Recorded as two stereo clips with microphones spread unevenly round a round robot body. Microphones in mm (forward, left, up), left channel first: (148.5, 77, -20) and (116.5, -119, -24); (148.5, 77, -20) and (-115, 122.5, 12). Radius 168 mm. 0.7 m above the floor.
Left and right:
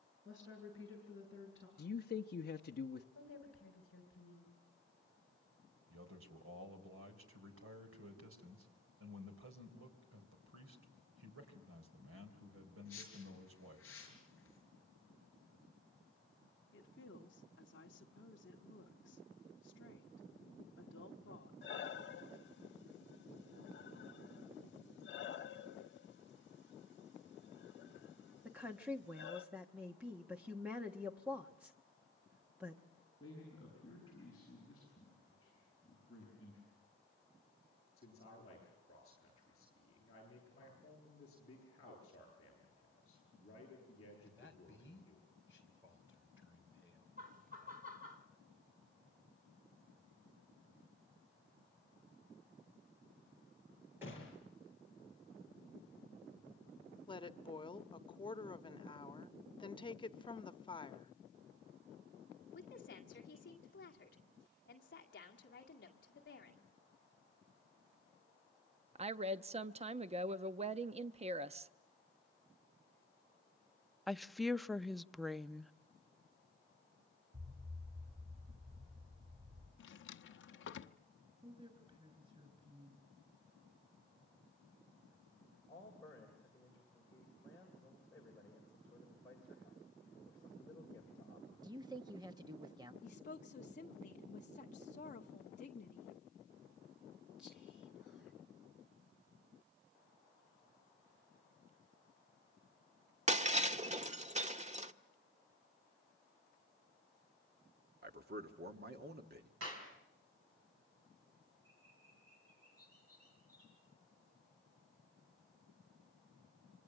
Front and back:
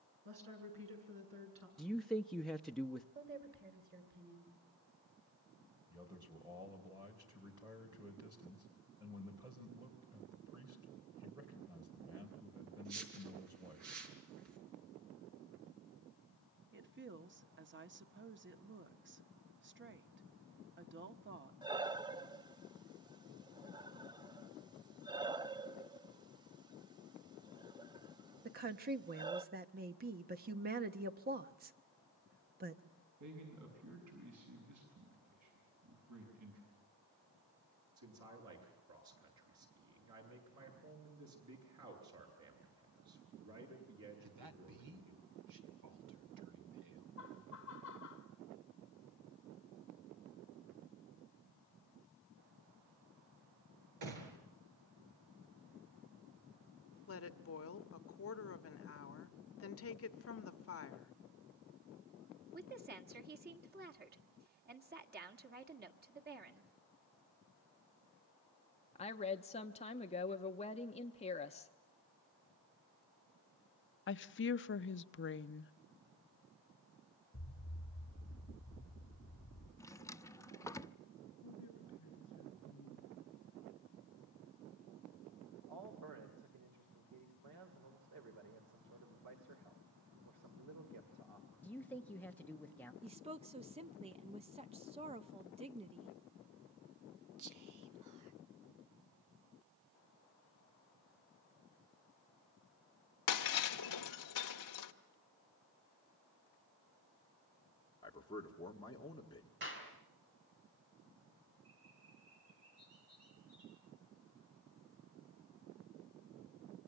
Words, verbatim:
Must I repeat it for the third time? Do you think you have to do with... Well, they're prepared with your opinion. The others were all obliged to retire to a distance, and when the peasant looked at the priest, he recognized the man who had been with the miller's wife. It feels, as I suppose it looks, straight, a dull thought. The country wails that may be, but humanity applauds. But Fagin appeared to receive this communication with great interest. Since I like cross-country skiing, I make my home in this big house our family owns, right at the edge of the that be? She faltered, turning pale. Let it boil a quarter of an hour, then take it from the fire. With this answer he seemed flattered, and sat down to write a note to the Baron. I read some time ago of a wedding in Paris. I fear for his brain. All Burian took an interest in Katie's plans, and almost everybody had some sort of advice or help, or some little gift to offer. Do you think you have to do with gout? He spoke so simply and with such sorrowful dignity. I prefer to form my own opinion.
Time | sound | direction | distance
0.2 | a woman speaking | 175° right | 8.5 m
1.8 | a man speaking | 70° left | 0.7 m
3.1 | a woman speaking | 115° left | 2.5 m
5.9 | a man speaking | 110° right | 4 m
12.8 | a whoosh | 165° left | 5 m
16.7 | a woman speaking | 125° left | 1.3 m
21.6 | breathing | 100° left | 0.8 m
28.4 | a woman speaking | 175° right | 0.8 m
33.2 | a man speaking | 160° left | 7 m
38.0 | a man speaking | 155° left | 10 m
44.2 | a man speaking | straight behind | 2.5 m
47.2 | laughter | 55° right | 3 m
54.0 | a gunshot | 175° left | 4.5 m
57.1 | a woman speaking | 15° left | 1.0 m
62.5 | a woman speaking | 120° left | 1.8 m
69.0 | a woman speaking | 60° right | 0.5 m
74.1 | a woman speaking | 10° right | 0.6 m
77.3 | an explosion | 60° right | 4.5 m
79.8 | a drawer | 65° left | 0.7 m
81.4 | a woman speaking | 35° right | 4 m
85.7 | a man speaking | 160° left | 3 m
91.6 | a man speaking | 70° right | 0.9 m
93.0 | a woman speaking | 105° left | 0.7 m
97.4 | whispering | 175° left | 1.4 m
103.3 | breaking glass | 40° right | 1.1 m
108.0 | a man speaking | 80° right | 1.5 m
109.6 | a clap | 130° right | 4.5 m
111.6 | a bird | 140° right | 9.5 m